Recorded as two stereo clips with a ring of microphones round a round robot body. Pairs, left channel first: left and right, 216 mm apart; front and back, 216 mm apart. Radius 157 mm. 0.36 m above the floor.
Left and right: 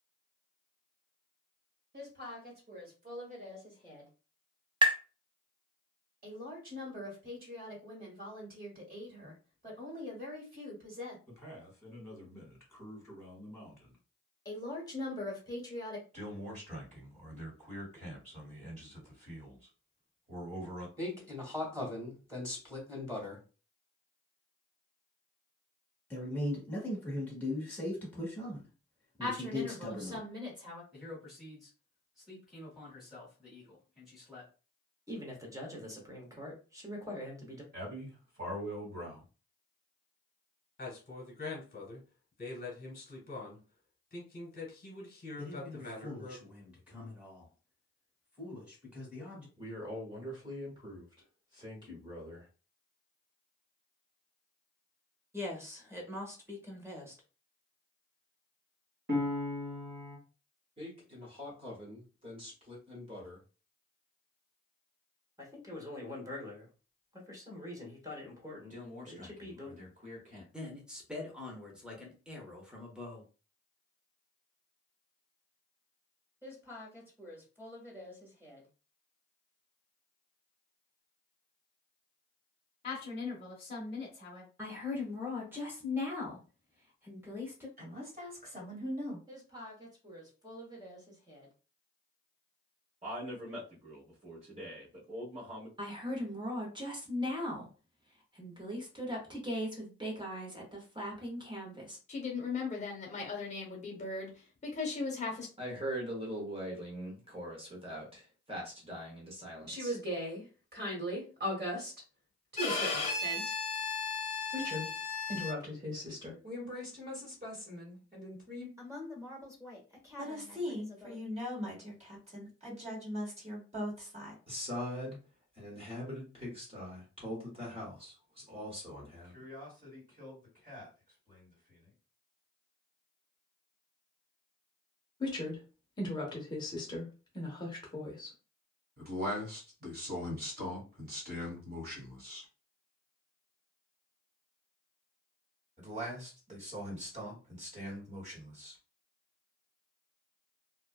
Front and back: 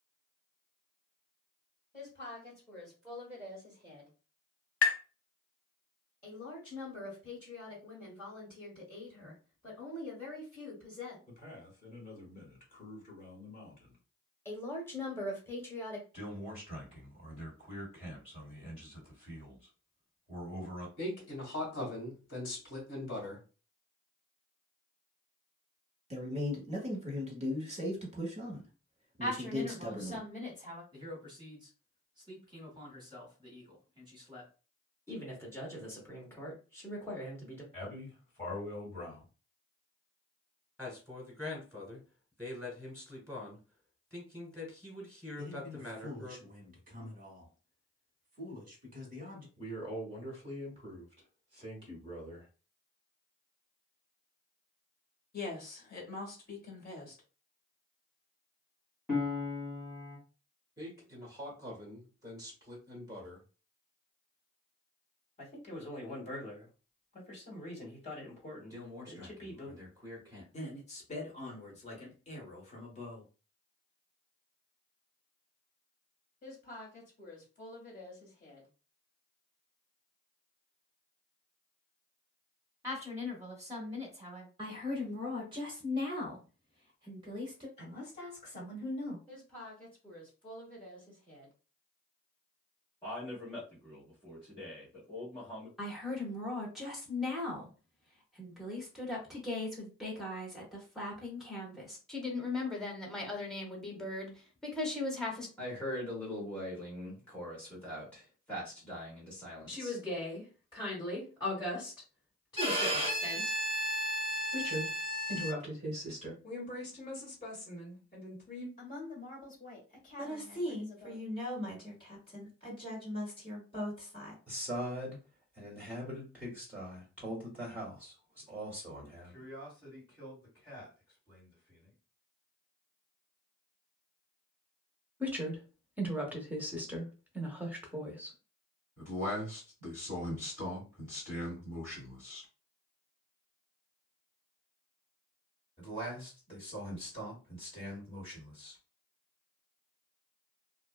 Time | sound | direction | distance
1.9 | a woman speaking | 75° right | 2.0 m
4.8 | tapping | 20° right | 0.6 m
6.2 | a woman speaking | 60° right | 1.9 m
11.3 | a man speaking | straight ahead | 1.7 m
14.4 | a woman speaking | 60° left | 1.3 m
16.1 | a man speaking | 50° right | 2.0 m
21.0 | a man speaking | 20° right | 1.6 m
26.1 | a man speaking | 165° left | 1.0 m
29.2 | a woman speaking | 30° right | 1.8 m
30.9 | a man speaking | straight behind | 1.3 m
35.1 | a man speaking | 55° right | 0.9 m
37.7 | a man speaking | 70° right | 1.9 m
40.8 | a man speaking | 90° left | 1.4 m
45.4 | a man speaking | 170° right | 1.1 m
49.6 | a man speaking | 140° right | 1.1 m
55.3 | a woman speaking | 15° right | 1.3 m
59.1 | a piano | 90° right | 1.5 m
60.8 | a man speaking | 120° right | 1.3 m
65.4 | a man speaking | 30° right | 1.3 m
68.7 | a man speaking | 115° right | 1.0 m
70.5 | a man speaking | 10° right | 0.9 m
76.4 | a woman speaking | 15° right | 1.6 m
82.8 | a woman speaking | 120° left | 0.9 m
84.6 | a woman speaking | 155° right | 0.9 m
87.8 | a woman speaking | 55° right | 1.8 m
89.3 | a woman speaking | 70° right | 1.1 m
93.0 | a man speaking | 60° right | 1.3 m
95.8 | a woman speaking | 95° right | 0.9 m
102.1 | a woman speaking | 85° left | 1.0 m
105.6 | a man speaking | 80° right | 0.9 m
109.7 | a woman speaking | 70° right | 1.6 m
112.6 | a violin | 130° left | 0.7 m
114.5 | a woman speaking | 150° right | 1.4 m
116.4 | a woman speaking | 60° right | 1.8 m
118.8 | a woman speaking | 20° right | 1.4 m
120.2 | a woman speaking | 55° right | 1.6 m
124.5 | a man speaking | 105° right | 1.4 m
129.2 | a man speaking | 80° right | 2.0 m
135.2 | a woman speaking | 110° left | 0.8 m
139.0 | a man speaking | 55° right | 1.8 m
145.8 | a man speaking | 55° right | 1.9 m